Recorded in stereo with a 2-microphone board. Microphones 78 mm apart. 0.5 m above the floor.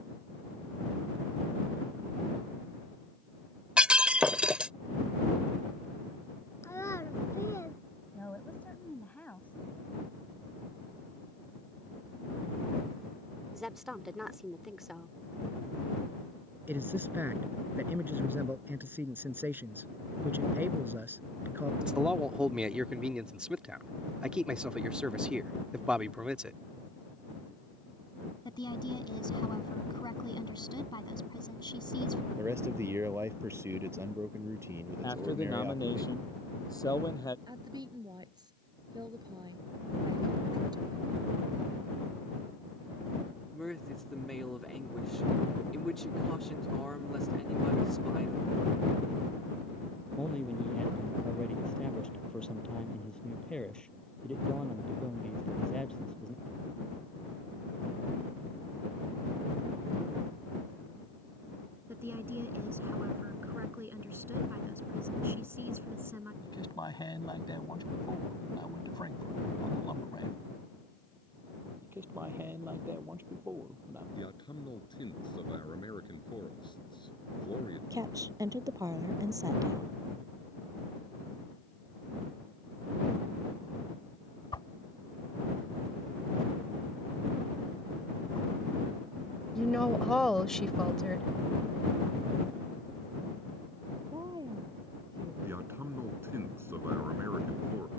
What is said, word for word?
No, it was certainly in the house. Zeb Stump did not seem to think so. It is this fact that images resemble antecedent sensations, which enables us to call... The law won't hold me at your convenience in Smithtown. I keep myself at your service here, if Bobby permits it. But the idea is, however, correctly understood by those present, she sees... The rest of the year, life pursued its unbroken routine with its After the nomination, Selwyn had... At the Beaten Whites, fill the pine. Mirth is the mail of anguish, in which it cautions arm lest anyone spy them. Only when he had been already established for some time in his new parish did it dawn on the Dugonges that his absence was not... That the idea is, however, correctly understood by those present, she sees from the semi... Kissed my hand like that once before when I went to Frankfurt on the lumber ramp. Kissed my hand like that once before. The autumnal tints of our American forests. Florian. Ketch entered the parlor and sat down. You know all, she faltered. Oh. The autumnal tints of our American forests.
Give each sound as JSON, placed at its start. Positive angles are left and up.
{"t": 3.8, "sound": "breaking glass", "side_deg": -15}
{"t": 6.6, "sound": "a child speaking", "side_deg": 40}
{"t": 8.1, "sound": "a woman speaking", "side_deg": 20}
{"t": 13.5, "sound": "a woman speaking", "side_deg": -5}
{"t": 16.7, "sound": "a man speaking", "side_deg": -25}
{"t": 21.8, "sound": "a man speaking", "side_deg": -10}
{"t": 28.4, "sound": "a woman speaking", "side_deg": 70}
{"t": 32.4, "sound": "a man speaking", "side_deg": -35}
{"t": 35.0, "sound": "a man speaking", "side_deg": 50}
{"t": 37.5, "sound": "a woman speaking", "side_deg": -60}
{"t": 43.5, "sound": "a man speaking", "side_deg": 5}
{"t": 50.1, "sound": "a man speaking", "side_deg": 10}
{"t": 61.9, "sound": "a woman speaking", "side_deg": -30}
{"t": 66.4, "sound": "a man speaking", "side_deg": 70}
{"t": 71.8, "sound": "a man speaking", "side_deg": -30}
{"t": 74.2, "sound": "a man speaking", "side_deg": 80}
{"t": 77.9, "sound": "a woman speaking", "side_deg": -50}
{"t": 84.5, "sound": "a whoosh", "side_deg": 70}
{"t": 89.5, "sound": "a woman speaking", "side_deg": 5}
{"t": 94.1, "sound": "a woman speaking", "side_deg": -70}
{"t": 95.4, "sound": "a man speaking", "side_deg": -30}